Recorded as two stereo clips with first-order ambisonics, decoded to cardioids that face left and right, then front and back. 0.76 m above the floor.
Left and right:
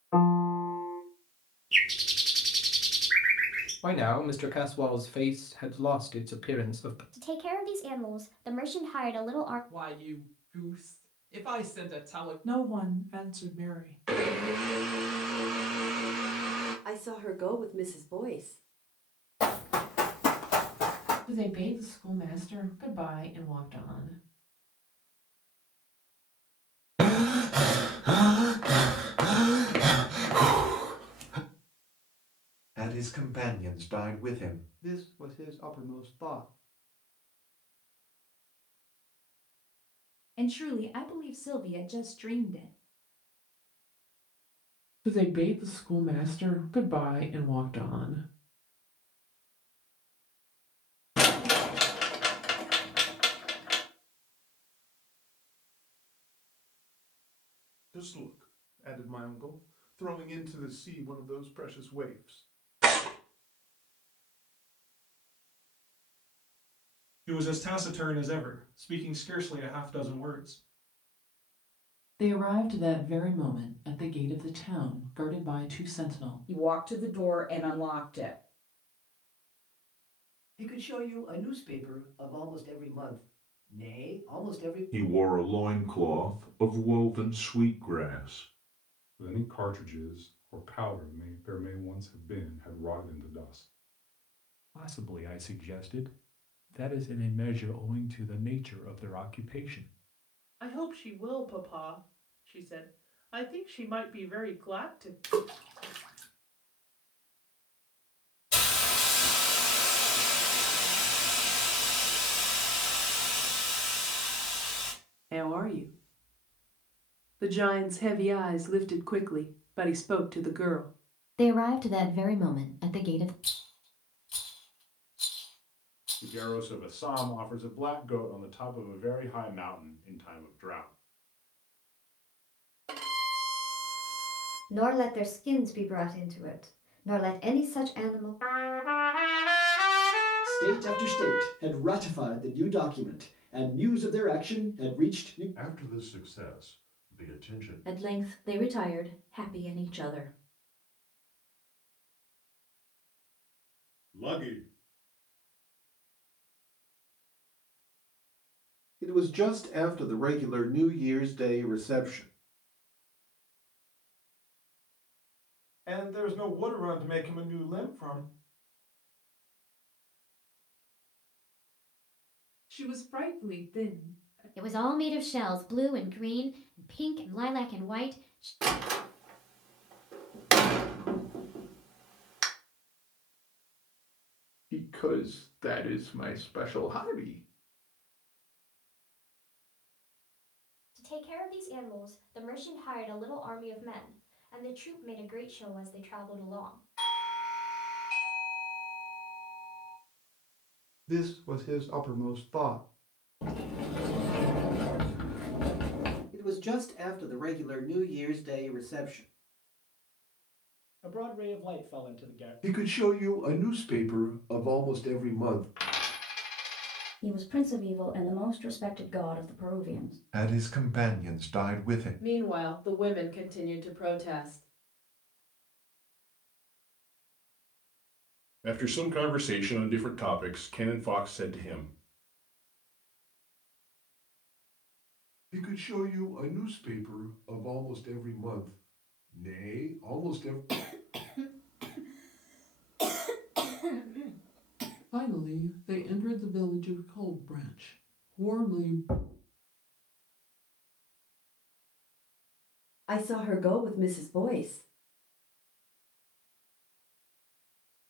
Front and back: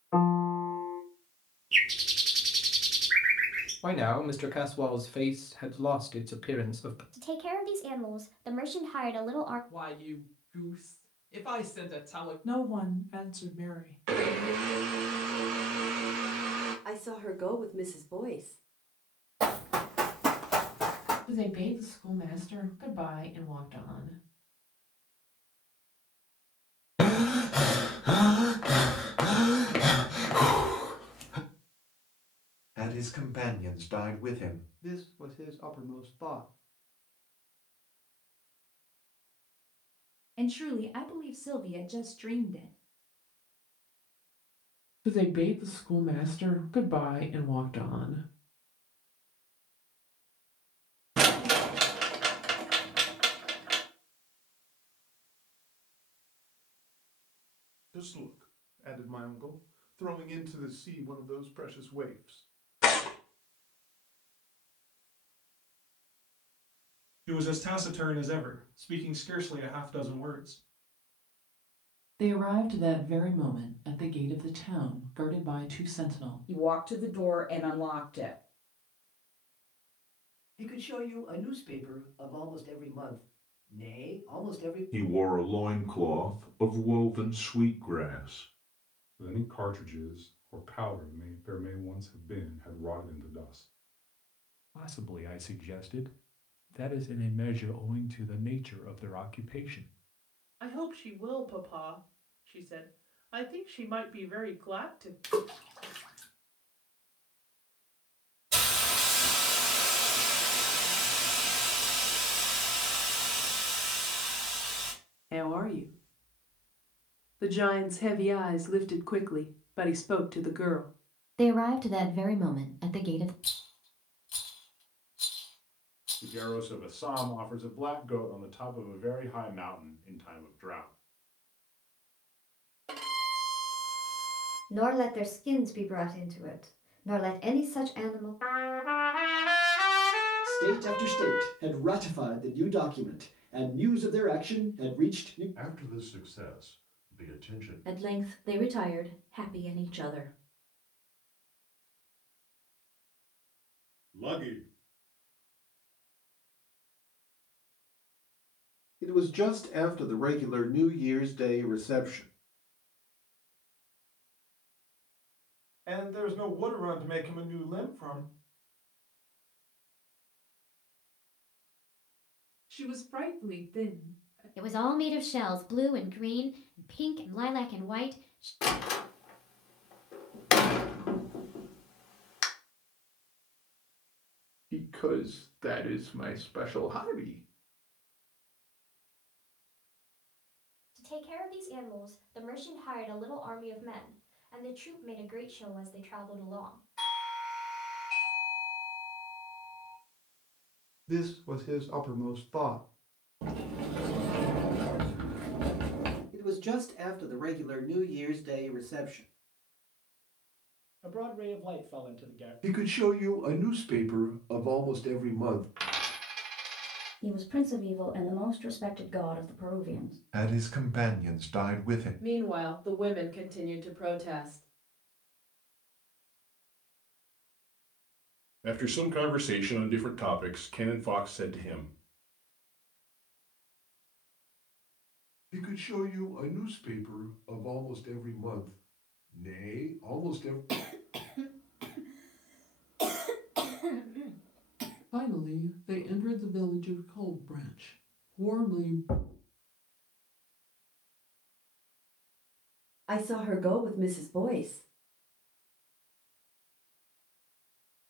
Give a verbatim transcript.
By now, Mister Caswell's face had lost its appearance of. To take care of these animals, the merchant hired a little ark. Why, you goose. If I sent a tele- No one answered Mary. I saw her go with Missus Boyce. They bade the schoolmaster goodbye and walked on. And his companions died with him. This was his uppermost thought. And truly, I believe Sylvia just dreamed it. So they bade the schoolmaster goodbye and walked on. Just look, added my uncle, throwing into the sea one of those precious waifs. He was as taciturn as ever, speaking scarcely a half-dozen words. They arrived that very moment at the gate of the town, guarded by two sentinels. He walked to the door and unlocked it. He could show you a newspaper of almost every month. Nay, almost every... He wore a loincloth of woven sweetgrass. But any cartridges or powder may, there may once have been had rotted into dust. Possibly, I suggested. That is in a measure owing to the nature of their occupation. I hope she will, Papa, she said. I think she might be very glad to... How are you? The giant's heavy eyes lifted quickly, but he spoke to the girl. They arrived that very moment at the gate of... The Jaros of Assam offers a black goat on the top of a very high mountain in time of drought. Nor let their skins be brought into it, nor let any such animal... State after state had ratified the new document, and news of their action had reached... New After this success, the attention... At length they retired, happy in each other. Luggy. It was just after the regular New Year's Day reception. And there's no wood around to make him a new limb from. She was frightfully thin. It was all made of shells, blue and green, and pink and lilac and white. Because that is my special hobby. To take care of these animals, the merchant hired a little army of men, and the troop made a great show as they traveled along. This was his uppermost thought. It was just after the regular New Year's Day reception. A broad ray of light fell into the gap. He could show you a newspaper of almost every month. He was Prince of Evil and the most respected god of the Peruvians. And his companions died with him. Meanwhile, the women continued to protest. After some conversation on different topics, Canon Fox said to him, He could show you a newspaper of almost every month. Nay, almost every... Finally, they entered the village of Cold Branch, warmly... I saw her go with Missus Boyce.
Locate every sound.
0.1 s a piano: 45° left, 0.8 m
1.7 s a bird: 170° right, 0.8 m
3.8 s a man speaking: 60° left, 0.6 m
7.1 s a woman speaking: 145° right, 0.5 m
9.7 s a woman speaking: 65° right, 1.1 m
12.4 s a woman speaking: 40° right, 1.3 m
14.1 s a blender: 170° right, 0.9 m
16.9 s a woman speaking: 120° right, 0.7 m
19.4 s running footsteps: 130° left, 1.5 m; by 21.2 s 65° left, 1.5 m
21.3 s a woman speaking: 35° left, 2 m
27.0 s breathing: 50° right, 0.5 m
32.8 s a man speaking: 15° left, 1.2 m
34.8 s a man speaking: 55° left, 0.6 m
40.4 s a woman speaking: 100° left, 0.6 m
45.0 s a woman speaking: 25° left, 0.6 m
51.2 s a rattle: 140° left, 0.5 m
57.9 s a man speaking: 165° right, 0.9 m
62.8 s tearing paper: 30° right, 1.0 m
67.3 s a man speaking: 165° right, 1.5 m
72.2 s a woman speaking: 160° left, 0.8 m
76.5 s a woman speaking: 35° left, 0.8 m
80.6 s a man speaking: 40° left, 1.9 m
84.9 s a man speaking: 70° right, 0.7 m
89.2 s a man speaking: 80° left, 1.2 m
94.8 s a man speaking: 35° left, 0.6 m
100.6 s a woman speaking: 175° right, 1.1 m
105.2 s a splash: 95° right, 0.8 m
108.5 s a hiss: 115° left, 1.8 m
115.3 s a woman speaking: 35° right, 0.6 m
121.4 s a woman speaking: 100° left, 0.6 m
123.4 s a rattle: 35° left, 1.8 m
126.2 s a man speaking: 75° left, 1.0 m
132.9 s a violin: 115° right, 0.7 m
134.7 s a woman speaking: 70° left, 0.9 m
138.4 s a trumpet: 55° left, 0.7 m
140.4 s a man speaking: 160° left, 1.1 m
145.6 s a man speaking: 120° left, 1.9 m
147.8 s a woman speaking: 175° right, 1.0 m
154.1 s a man speaking: 145° left, 1.2 m
159.0 s a man speaking: 5° left, 1.1 m
165.9 s a man speaking: 150° left, 1.2 m
172.7 s a woman speaking: 125° left, 1.2 m
174.6 s a woman speaking: 15° left, 0.6 m
178.6 s a door slam: 30° right, 0.8 m
184.7 s a man speaking: 105° left, 1.2 m
190.9 s a woman speaking: 90° left, 1.6 m
197.0 s a doorbell: 65° left, 1.6 m
201.1 s a man speaking: 115° right, 0.8 m
203.4 s a sliding door: 150° left, 0.8 m
206.3 s a man speaking: 165° left, 0.9 m
211.0 s a man speaking: 110° left, 1.0 m
212.6 s a man speaking: 145° left, 1.1 m
215.8 s a dropped coin: 120° left, 0.8 m
217.2 s a woman speaking: 80° left, 1.2 m
220.3 s a man speaking: 145° right, 0.8 m
222.2 s a woman speaking: 110° left, 1.5 m
228.6 s a man speaking: 155° right, 0.8 m
235.5 s a man speaking: 5° right, 1.5 m
240.7 s a cough: 150° right, 1.1 m
245.1 s a woman speaking: 50° left, 1.0 m
249.1 s a thud: 10° left, 1.5 m
253.1 s a woman speaking: 100° left, 0.8 m